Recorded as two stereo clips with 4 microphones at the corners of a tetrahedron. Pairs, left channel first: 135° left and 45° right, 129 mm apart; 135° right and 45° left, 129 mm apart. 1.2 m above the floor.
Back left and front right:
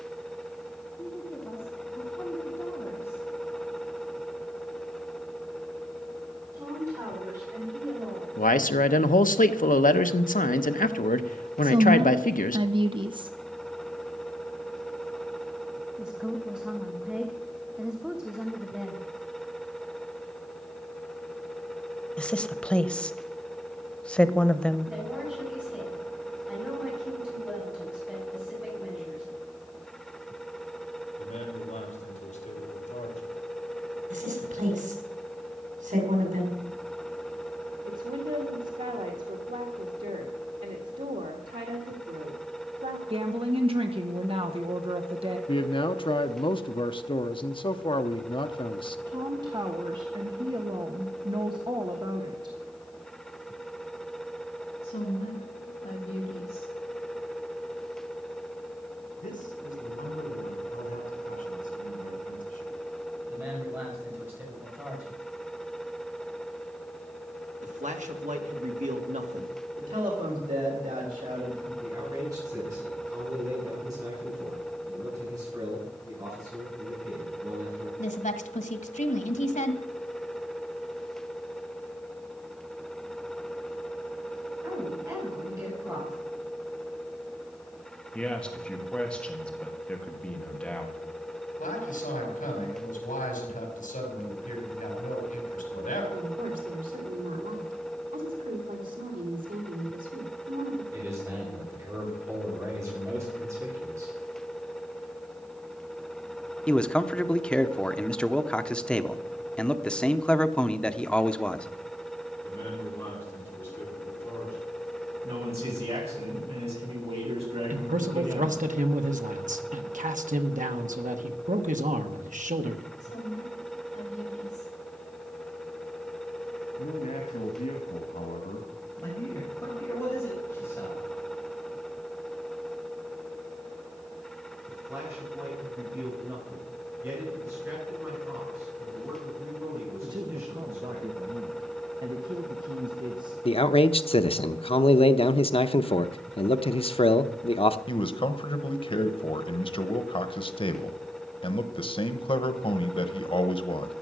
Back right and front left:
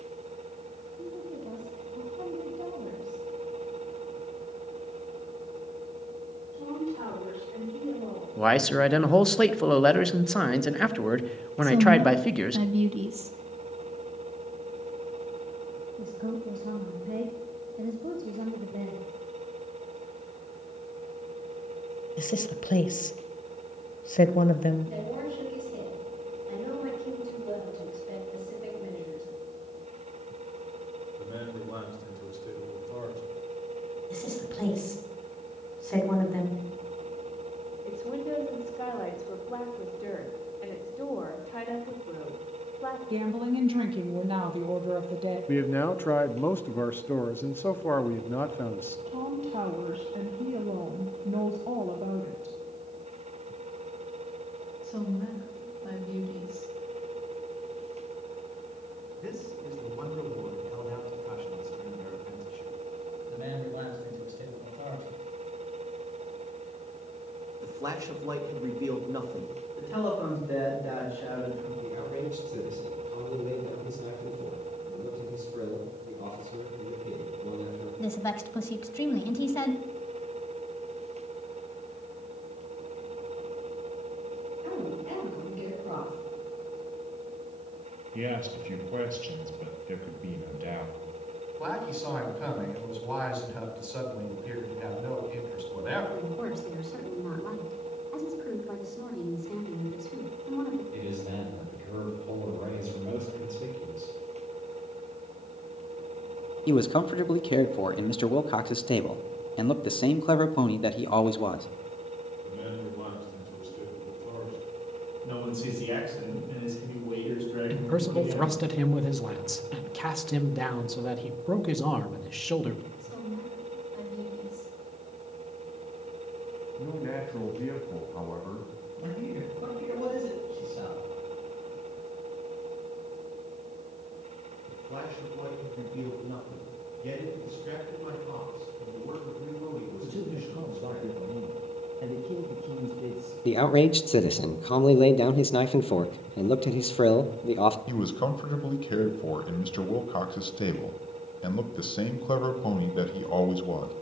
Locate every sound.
1.0 s a woman speaking: 60° left, 2 m
6.5 s a woman speaking: 20° left, 3.5 m
8.4 s a man speaking: 140° left, 0.8 m
11.6 s a woman speaking: 5° left, 0.6 m
16.0 s a woman speaking: 40° left, 1.3 m
22.2 s a woman speaking: 145° right, 0.8 m
24.8 s a woman speaking: 35° left, 6.5 m
31.2 s a man speaking: 110° left, 4 m
34.1 s a woman speaking: 55° right, 5 m
37.9 s a woman speaking: 60° right, 1.7 m
43.1 s a woman speaking: straight ahead, 1.5 m
45.5 s a man speaking: 155° left, 0.8 m
49.1 s a woman speaking: 10° left, 1.4 m
54.8 s a woman speaking: 135° left, 1.8 m
59.2 s a man speaking: 130° left, 5 m
63.3 s a man speaking: 30° left, 5 m
67.6 s a man speaking: 20° right, 2 m
69.8 s a man speaking: 30° right, 3.5 m
71.8 s a man speaking: 20° left, 8 m
78.0 s a woman speaking: 155° left, 1.6 m
84.6 s a woman speaking: 20° left, 7 m
88.1 s a man speaking: 50° left, 1.6 m
91.6 s a man speaking: 130° left, 5 m
96.1 s a woman speaking: 45° right, 3 m
100.9 s a man speaking: 25° left, 3 m
106.7 s a man speaking: 150° right, 0.7 m
112.4 s a man speaking: 60° left, 9.5 m
115.2 s a man speaking: 5° right, 8.5 m
117.7 s a man speaking: 45° right, 1.3 m
123.0 s a woman speaking: 110° left, 5.5 m
126.8 s a man speaking: 150° left, 1.8 m
129.0 s a man speaking: 60° left, 7 m
134.7 s a man speaking: 25° left, 7 m
140.0 s a man speaking: 10° left, 1.1 m
143.4 s a man speaking: straight behind, 0.7 m
147.9 s a man speaking: straight behind, 1.0 m